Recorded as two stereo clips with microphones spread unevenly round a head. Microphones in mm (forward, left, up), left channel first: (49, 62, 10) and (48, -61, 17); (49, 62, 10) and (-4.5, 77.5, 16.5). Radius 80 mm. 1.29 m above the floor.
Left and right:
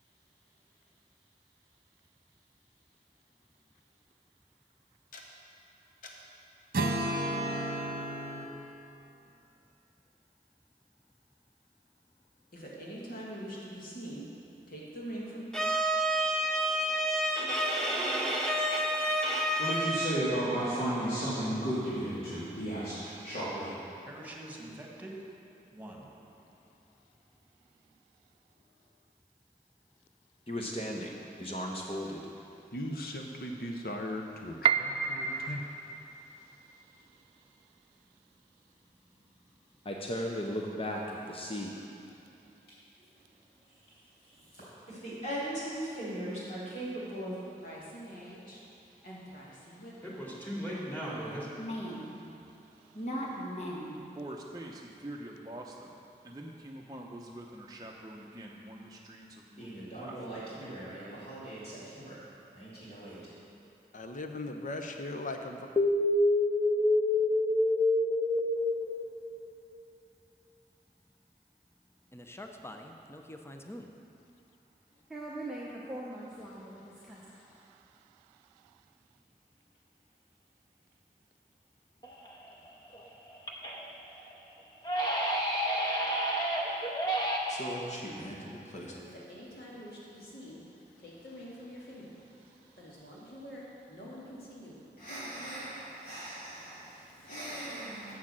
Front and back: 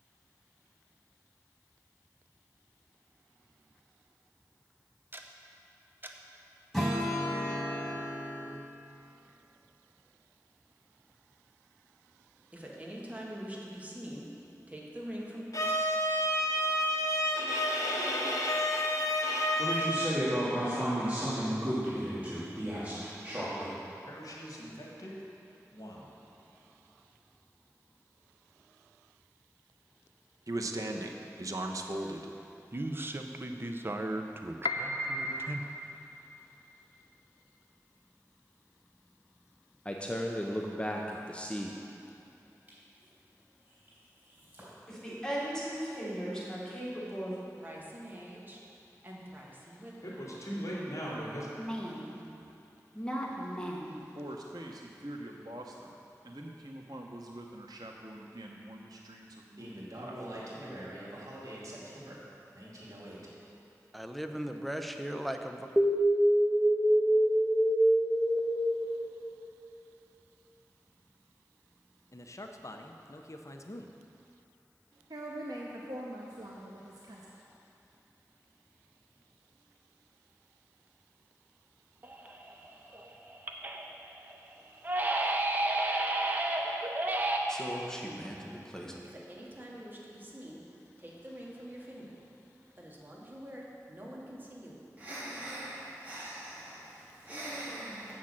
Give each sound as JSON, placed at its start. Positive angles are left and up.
{"t": 5.1, "sound": "ticking", "azimuth_deg": 110, "distance_m": 0.8}
{"t": 6.7, "sound": "a guitar", "azimuth_deg": -110, "distance_m": 0.9}
{"t": 12.5, "sound": "a woman speaking", "azimuth_deg": 100, "distance_m": 1.8}
{"t": 15.5, "sound": "a violin", "azimuth_deg": 5, "distance_m": 1.2}
{"t": 19.6, "sound": "a woman speaking", "azimuth_deg": 100, "distance_m": 2.5}
{"t": 24.1, "sound": "a man speaking", "azimuth_deg": -10, "distance_m": 1.7}
{"t": 30.5, "sound": "a man speaking", "azimuth_deg": 150, "distance_m": 0.8}
{"t": 32.7, "sound": "a man speaking", "azimuth_deg": 110, "distance_m": 0.6}
{"t": 34.6, "sound": "a piano", "azimuth_deg": -45, "distance_m": 0.5}
{"t": 39.9, "sound": "a man speaking", "azimuth_deg": 50, "distance_m": 0.8}
{"t": 42.7, "sound": "crushing", "azimuth_deg": 110, "distance_m": 3.5}
{"t": 44.9, "sound": "a woman speaking", "azimuth_deg": 65, "distance_m": 3.5}
{"t": 47.6, "sound": "a woman speaking", "azimuth_deg": 105, "distance_m": 1.9}
{"t": 50.0, "sound": "a man speaking", "azimuth_deg": 10, "distance_m": 2.5}
{"t": 51.6, "sound": "a woman speaking", "azimuth_deg": 60, "distance_m": 1.8}
{"t": 54.1, "sound": "a man speaking", "azimuth_deg": -160, "distance_m": 0.6}
{"t": 59.6, "sound": "a man speaking", "azimuth_deg": 145, "distance_m": 2.5}
{"t": 63.9, "sound": "a man speaking", "azimuth_deg": 70, "distance_m": 0.7}
{"t": 65.8, "sound": "an alarm", "azimuth_deg": 55, "distance_m": 1.0}
{"t": 72.1, "sound": "a man speaking", "azimuth_deg": 20, "distance_m": 0.6}
{"t": 75.1, "sound": "a woman speaking", "azimuth_deg": -175, "distance_m": 0.7}
{"t": 82.0, "sound": "a baby crying", "azimuth_deg": 145, "distance_m": 0.6}
{"t": 87.5, "sound": "a man speaking", "azimuth_deg": 65, "distance_m": 1.6}
{"t": 89.0, "sound": "a woman speaking", "azimuth_deg": 110, "distance_m": 1.9}
{"t": 95.0, "sound": "breathing", "azimuth_deg": 100, "distance_m": 3.0}